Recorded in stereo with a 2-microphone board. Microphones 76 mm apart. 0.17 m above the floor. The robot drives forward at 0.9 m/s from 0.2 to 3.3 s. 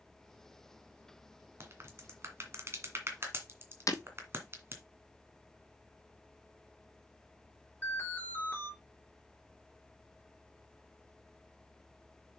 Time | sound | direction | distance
1.6 | a crack | 35° right (ahead or behind) | 2 m
3.9 | breaking glass | 45° left (ahead or behind) | 1.2 m
7.8 | an alarm | 25° left (ahead or behind) | 4 m